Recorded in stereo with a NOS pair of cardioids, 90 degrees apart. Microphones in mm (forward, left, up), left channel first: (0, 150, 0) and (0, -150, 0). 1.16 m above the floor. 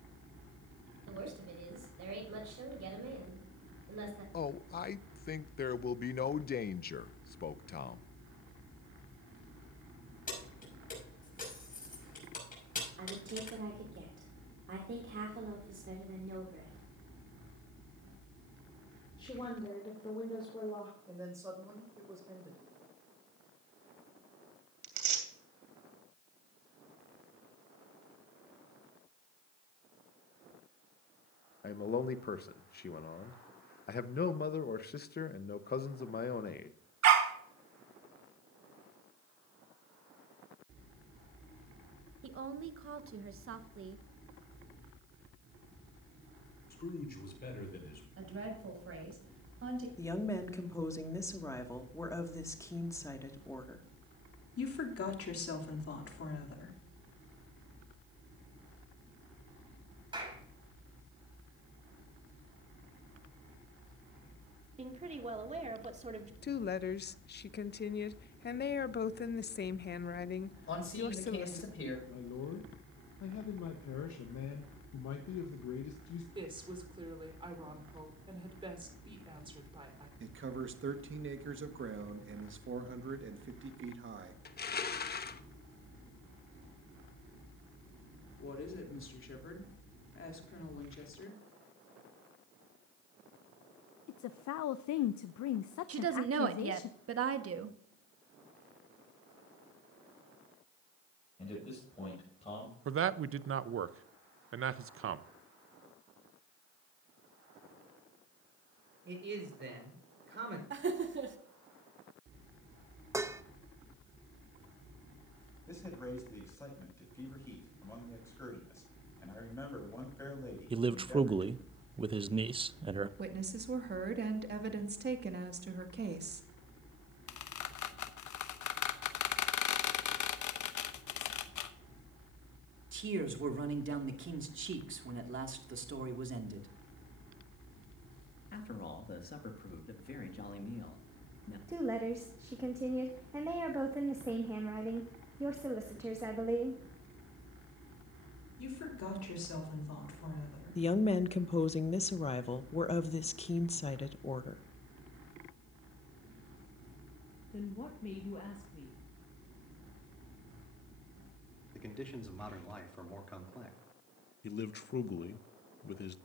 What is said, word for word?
The worst of it is, there ain't much show to get him in. Unless that... Oh, I think there will be no danger, spoke Tom. I would take what I could get. I think half a loaf is better than no bread. She wondered if the windows were locked, and then suddenly it was ended. I am a lonely person, she went on. I have no mother or sister and no cousins of my own age. He only called to her softly. Scrooge was better than his... A dreadful phrase, haunting... The young men composing this arrival were of this keen-sighted order. You forgot yourself and thought for another. Being pretty well aware of what sort of... Two letters, she continued, and they are both in the same handwriting. On seeing Your the case appear... My lord, I have in my parish a man who might be of the greatest use... This was clearly ironical, and had best be answered by... It covers thirteen acres of ground, and is four hundred fifty feet high. What is it, Mister Shepherd? Asked Colonel Winchester. It's a foul thing to bring such an accusation. She doesn't know it yet, but I do. And at this point, Tom... For that we did not work, and that has come. It is, then, common. This had raised the excitement to fever heat among the excursionists, and I remember one fair lady... He lived frugally with his niece and her... Witnesses were heard and evidence taken as to her case. Tears were running down the king's cheeks when at last the story was ended. After all, the supper proved a very jolly meal. No. Two letters, she continued, and they are both in the same handwriting. Your solicitors, I believe. You forgot yourself and thought for another. The young men composing this arrival were of this keen-sighted order. Then what made you ask me? The conditions of modern life are more complex. He lived frugally with his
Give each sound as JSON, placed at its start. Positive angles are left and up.
{"t": 1.1, "sound": "a woman speaking", "azimuth_deg": -60, "distance_m": 6.0}
{"t": 4.3, "sound": "a man speaking", "azimuth_deg": 30, "distance_m": 0.6}
{"t": 10.3, "sound": "keys jangling", "azimuth_deg": 25, "distance_m": 6.0}
{"t": 13.0, "sound": "a woman speaking", "azimuth_deg": -35, "distance_m": 3.0}
{"t": 19.2, "sound": "a woman speaking", "azimuth_deg": 15, "distance_m": 3.0}
{"t": 21.1, "sound": "a woman speaking", "azimuth_deg": -10, "distance_m": 5.5}
{"t": 24.8, "sound": "tearing paper", "azimuth_deg": -65, "distance_m": 2.5}
{"t": 31.6, "sound": "a man speaking", "azimuth_deg": 30, "distance_m": 1.0}
{"t": 37.0, "sound": "a dog barking", "azimuth_deg": -60, "distance_m": 1.8}
{"t": 42.2, "sound": "a woman speaking", "azimuth_deg": -45, "distance_m": 1.2}
{"t": 46.7, "sound": "a man speaking", "azimuth_deg": 30, "distance_m": 4.5}
{"t": 48.2, "sound": "a woman speaking", "azimuth_deg": -45, "distance_m": 7.0}
{"t": 50.0, "sound": "a woman speaking", "azimuth_deg": 10, "distance_m": 2.0}
{"t": 54.6, "sound": "a woman speaking", "azimuth_deg": 50, "distance_m": 3.0}
{"t": 60.1, "sound": "a clap", "azimuth_deg": -15, "distance_m": 6.0}
{"t": 64.8, "sound": "a woman speaking", "azimuth_deg": -20, "distance_m": 2.5}
{"t": 66.4, "sound": "a woman speaking", "azimuth_deg": 35, "distance_m": 0.7}
{"t": 70.7, "sound": "a man speaking", "azimuth_deg": 40, "distance_m": 5.5}
{"t": 72.1, "sound": "a man speaking", "azimuth_deg": 60, "distance_m": 1.2}
{"t": 76.3, "sound": "a woman speaking", "azimuth_deg": -15, "distance_m": 4.0}
{"t": 80.2, "sound": "a man speaking", "azimuth_deg": -40, "distance_m": 1.6}
{"t": 84.5, "sound": "crushing", "azimuth_deg": 30, "distance_m": 1.0}
{"t": 88.4, "sound": "a woman speaking", "azimuth_deg": 40, "distance_m": 3.0}
{"t": 94.1, "sound": "a woman speaking", "azimuth_deg": 65, "distance_m": 0.6}
{"t": 95.9, "sound": "a woman speaking", "azimuth_deg": -50, "distance_m": 1.4}
{"t": 101.4, "sound": "a man speaking", "azimuth_deg": 20, "distance_m": 6.5}
{"t": 102.8, "sound": "a man speaking", "azimuth_deg": -45, "distance_m": 0.8}
{"t": 109.0, "sound": "a man speaking", "azimuth_deg": -35, "distance_m": 4.5}
{"t": 110.7, "sound": "laughter", "azimuth_deg": -35, "distance_m": 2.0}
{"t": 113.1, "sound": "dishes clattering", "azimuth_deg": -10, "distance_m": 0.7}
{"t": 115.7, "sound": "a man speaking", "azimuth_deg": 10, "distance_m": 6.5}
{"t": 120.7, "sound": "a man speaking", "azimuth_deg": -15, "distance_m": 0.6}
{"t": 123.2, "sound": "a woman speaking", "azimuth_deg": -35, "distance_m": 2.0}
{"t": 127.3, "sound": "a squeak", "azimuth_deg": 70, "distance_m": 1.0}
{"t": 132.9, "sound": "a man speaking", "azimuth_deg": -40, "distance_m": 2.5}
{"t": 138.5, "sound": "a man speaking", "azimuth_deg": 30, "distance_m": 2.0}
{"t": 141.7, "sound": "a woman speaking", "azimuth_deg": -10, "distance_m": 1.7}
{"t": 148.6, "sound": "a woman speaking", "azimuth_deg": 65, "distance_m": 4.5}
{"t": 150.8, "sound": "a woman speaking", "azimuth_deg": 20, "distance_m": 0.9}
{"t": 157.5, "sound": "a woman speaking", "azimuth_deg": 25, "distance_m": 1.6}
{"t": 161.7, "sound": "a man speaking", "azimuth_deg": 5, "distance_m": 3.0}
{"t": 164.4, "sound": "a man speaking", "azimuth_deg": 35, "distance_m": 0.8}